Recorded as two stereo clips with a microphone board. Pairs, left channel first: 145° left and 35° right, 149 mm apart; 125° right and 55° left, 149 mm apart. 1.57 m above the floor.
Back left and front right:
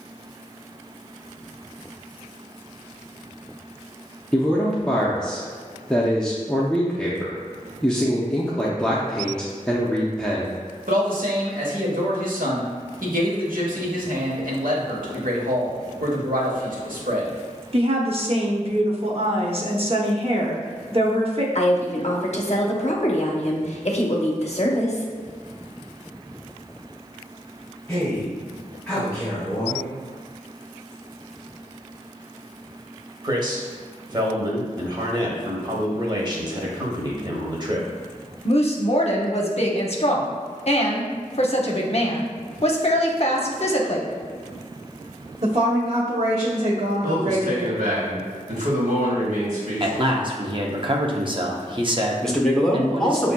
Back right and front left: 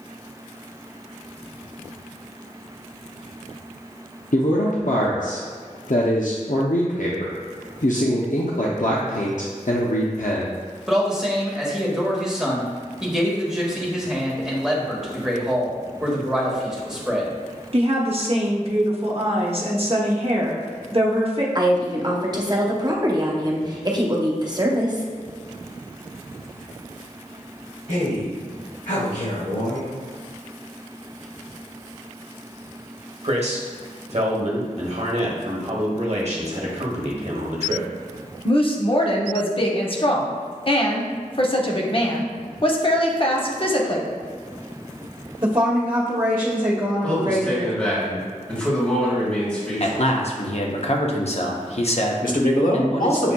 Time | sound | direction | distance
4.3 | a man speaking | 130° right | 0.6 m
10.9 | a man speaking | 30° right | 1.2 m
17.7 | a woman speaking | 10° left | 0.8 m
21.6 | a woman speaking | 115° left | 0.8 m
27.9 | a man speaking | 135° right | 1.8 m
33.2 | a man speaking | 25° left | 0.9 m
38.5 | a woman speaking | 175° right | 0.7 m
45.4 | a woman speaking | straight ahead | 1.0 m
47.0 | a man speaking | 45° right | 1.4 m
49.8 | a man speaking | 85° right | 0.7 m
52.2 | a man speaking | 125° right | 1.0 m